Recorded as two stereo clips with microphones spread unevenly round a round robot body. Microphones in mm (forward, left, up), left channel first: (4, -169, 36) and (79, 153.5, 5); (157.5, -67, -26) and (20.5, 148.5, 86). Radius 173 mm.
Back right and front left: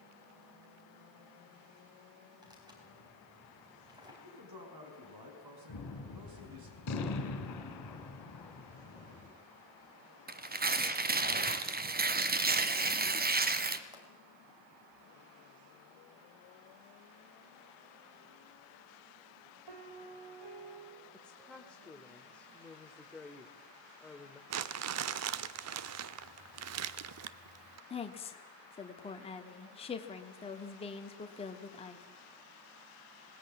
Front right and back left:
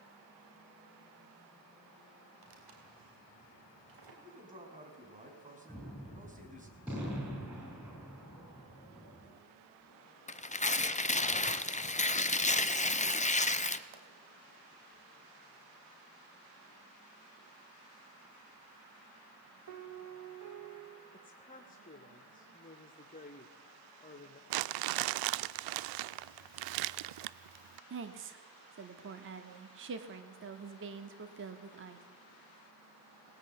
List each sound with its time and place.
2.4 s tearing paper: 155° left, 4 m
4.2 s a man speaking: 55° left, 6 m
5.7 s a gunshot: 150° right, 3.5 m
10.3 s tearing paper: 10° left, 1.2 m
13.9 s a pop: 155° left, 2.5 m
19.7 s a piano: 105° left, 2 m
21.1 s a woman speaking: 15° right, 1.4 m
24.5 s crumpling: 125° left, 0.5 m
27.9 s a woman speaking: 175° right, 1.4 m